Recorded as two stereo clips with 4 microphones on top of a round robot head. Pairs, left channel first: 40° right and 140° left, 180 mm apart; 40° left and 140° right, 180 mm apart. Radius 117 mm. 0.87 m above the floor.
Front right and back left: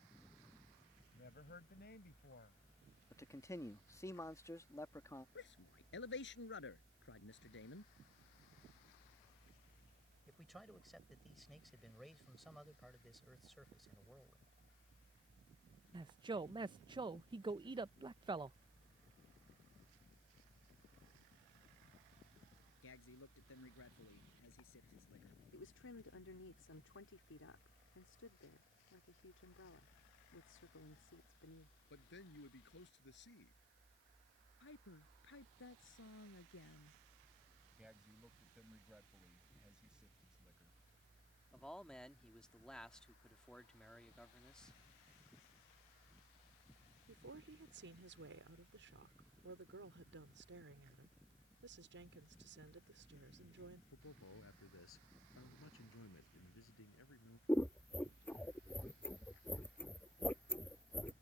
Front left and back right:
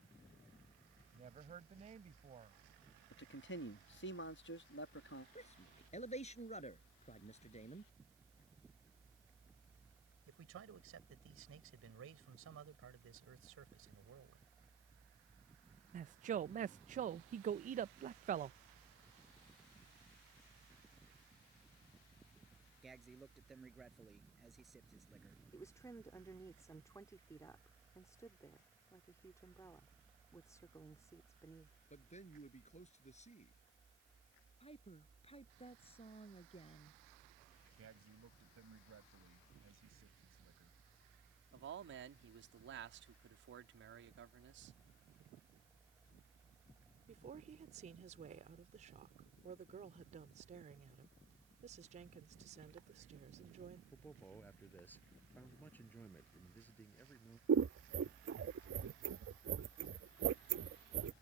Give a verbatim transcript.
Never heard the name before. But to continue, sea monsters, leprechauns... Elevation rudder, cried Mister Damon. If we try to accept that these snakes have been raised from some other part of this Earth's surface in the world... Master Joe, Master Joe, he go eat up black fellow. Gagsby looked at them regretfully as he sipped his liquor. It was trimmed underneath some twenty feet up and stood there like a huge umbrella with circling seats beneath. But then you would be close to the sea. Piper, pipe that song again. Gagsby looked at them regretfully as he sipped his liquor. Of all men, he was the last who could afford to marry a governess. Before he had seen his way out of the shock, or the girl had done staring at him, Missus Jenkins descended the stairs and joined Popopo after this, found much enjoyment in visiting every move.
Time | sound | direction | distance
1.1 | a man speaking | 80° right | ?
3.1 | a man speaking | 35° left | ?
5.3 | a man speaking | 15° right | ?
10.3 | a man speaking | 130° right | ?
15.9 | a man speaking | 165° right | ?
22.8 | a man speaking | 50° right | ?
25.5 | a woman speaking | 35° right | ?
31.9 | a man speaking | 15° right | ?
34.6 | a woman speaking | 20° right | ?
37.8 | a man speaking | 135° right | ?
41.5 | a man speaking | 125° right | ?
47.1 | a woman speaking | 165° left | ?
53.9 | a man speaking | 40° right | ?
57.5 | scissors | 120° right | ?